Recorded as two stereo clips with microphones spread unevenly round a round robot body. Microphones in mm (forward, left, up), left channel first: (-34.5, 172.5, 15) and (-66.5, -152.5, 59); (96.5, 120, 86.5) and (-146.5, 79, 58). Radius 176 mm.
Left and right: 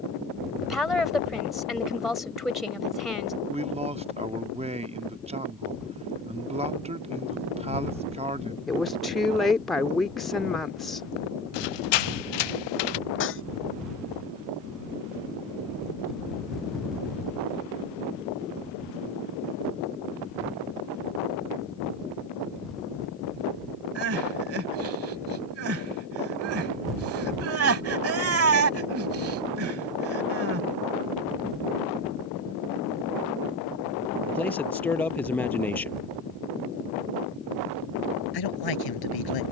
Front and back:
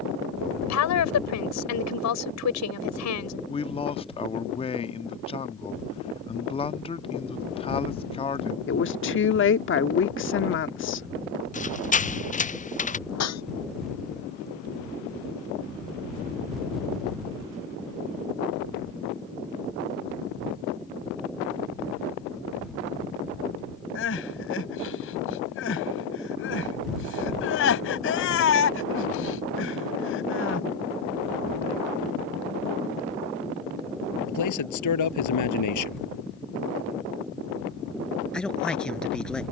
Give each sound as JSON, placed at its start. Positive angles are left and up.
{"t": 0.6, "sound": "a woman speaking", "azimuth_deg": -5}
{"t": 3.5, "sound": "a man speaking", "azimuth_deg": -35}
{"t": 8.7, "sound": "a woman speaking", "azimuth_deg": 5}
{"t": 11.5, "sound": "a squeak", "azimuth_deg": 70}
{"t": 13.1, "sound": "a whoosh", "azimuth_deg": 25}
{"t": 23.9, "sound": "crying", "azimuth_deg": -40}
{"t": 34.3, "sound": "a man speaking", "azimuth_deg": 0}
{"t": 38.3, "sound": "a man speaking", "azimuth_deg": 95}